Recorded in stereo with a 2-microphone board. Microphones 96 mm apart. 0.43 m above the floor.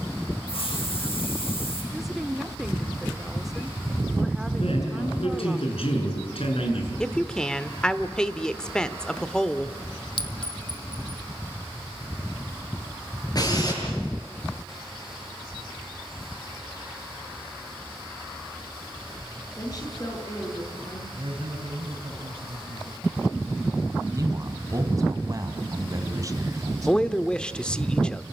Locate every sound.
0.5 s a hiss: 70° left (ahead or behind), 4 m
1.9 s a woman speaking: 5° right (ahead or behind), 1.2 m
4.6 s a man speaking: 75° left (ahead or behind), 7 m
7.0 s a woman speaking: 10° left (ahead or behind), 1.0 m
10.2 s a clink: 55° left (ahead or behind), 1.0 m
13.3 s a drill: 45° left (ahead or behind), 8.5 m
19.6 s a woman speaking: 40° left (ahead or behind), 7.5 m
21.1 s a man speaking: 75° right (ahead or behind), 6 m
24.1 s a man speaking: 35° right (ahead or behind), 2.5 m
26.9 s a man speaking: 10° left (ahead or behind), 0.7 m